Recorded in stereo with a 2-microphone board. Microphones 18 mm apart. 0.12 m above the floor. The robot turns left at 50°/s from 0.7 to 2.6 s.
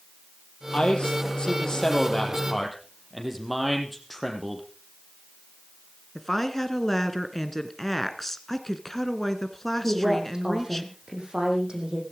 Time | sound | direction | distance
0.7 | a man speaking | 90° left | 4 m
6.2 | a woman speaking | 15° left (ahead or behind) | 1.5 m
9.8 | a woman speaking | 50° right (ahead or behind) | 6.5 m